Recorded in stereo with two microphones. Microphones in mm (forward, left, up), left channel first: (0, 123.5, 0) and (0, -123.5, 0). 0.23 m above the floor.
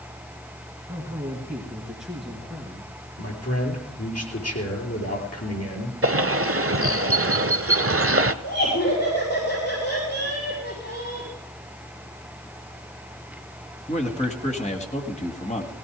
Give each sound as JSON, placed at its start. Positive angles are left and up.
{"t": 0.9, "sound": "a man speaking", "side_deg": -10, "distance_m": 3.0}
{"t": 3.2, "sound": "a man speaking", "side_deg": 75, "distance_m": 5.0}
{"t": 6.0, "sound": "a bird", "side_deg": -60, "distance_m": 0.7}
{"t": 8.4, "sound": "laughter", "side_deg": 80, "distance_m": 7.0}
{"t": 13.9, "sound": "a man speaking", "side_deg": 30, "distance_m": 1.8}